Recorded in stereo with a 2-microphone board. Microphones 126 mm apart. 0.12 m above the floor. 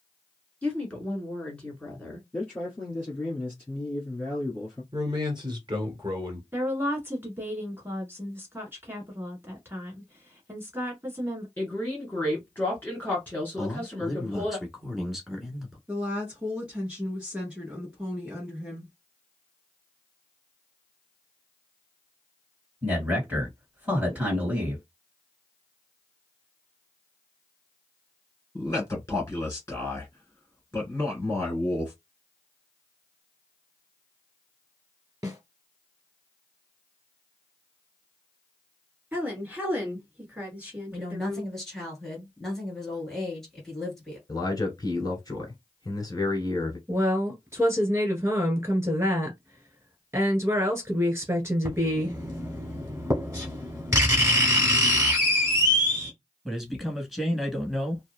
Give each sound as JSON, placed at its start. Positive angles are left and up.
{"t": 0.6, "sound": "a woman speaking", "side_deg": 10, "distance_m": 1.3}
{"t": 2.3, "sound": "a man speaking", "side_deg": 10, "distance_m": 1.6}
{"t": 4.9, "sound": "a man speaking", "side_deg": -35, "distance_m": 1.5}
{"t": 6.5, "sound": "a woman speaking", "side_deg": -20, "distance_m": 1.1}
{"t": 11.6, "sound": "a woman speaking", "side_deg": 15, "distance_m": 1.5}
{"t": 13.6, "sound": "a man speaking", "side_deg": -5, "distance_m": 1.1}
{"t": 15.9, "sound": "a woman speaking", "side_deg": -10, "distance_m": 1.4}
{"t": 22.8, "sound": "a man speaking", "side_deg": -10, "distance_m": 2.0}
{"t": 28.6, "sound": "a man speaking", "side_deg": 20, "distance_m": 1.8}
{"t": 35.2, "sound": "a snare drum", "side_deg": -30, "distance_m": 1.2}
{"t": 39.1, "sound": "a woman speaking", "side_deg": -15, "distance_m": 1.8}
{"t": 40.9, "sound": "a woman speaking", "side_deg": 5, "distance_m": 1.9}
{"t": 44.3, "sound": "a man speaking", "side_deg": 30, "distance_m": 1.3}
{"t": 46.9, "sound": "a woman speaking", "side_deg": -20, "distance_m": 1.7}
{"t": 51.6, "sound": "writing", "side_deg": -25, "distance_m": 1.3}
{"t": 56.5, "sound": "a man speaking", "side_deg": -5, "distance_m": 1.1}